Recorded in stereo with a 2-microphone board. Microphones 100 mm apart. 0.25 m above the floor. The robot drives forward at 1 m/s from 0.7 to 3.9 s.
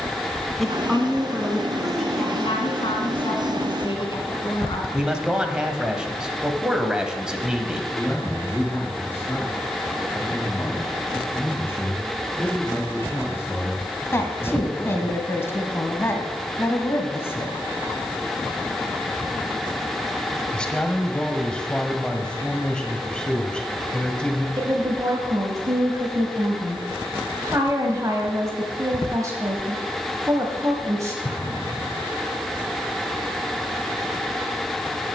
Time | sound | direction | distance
0.6 | a woman speaking | centre (ahead or behind) | 2.5 m
2.3 | a woman speaking | 55° left (ahead or behind) | 2.5 m
4.9 | a man speaking | 10° right (ahead or behind) | 1.3 m
7.9 | a man speaking | 20° left (ahead or behind) | 2.5 m
14.1 | a woman speaking | 25° left (ahead or behind) | 1.4 m
20.5 | a man speaking | 10° left (ahead or behind) | 1.2 m
24.6 | a woman speaking | 35° right (ahead or behind) | 1.4 m
31.2 | an explosion | 35° right (ahead or behind) | 5 m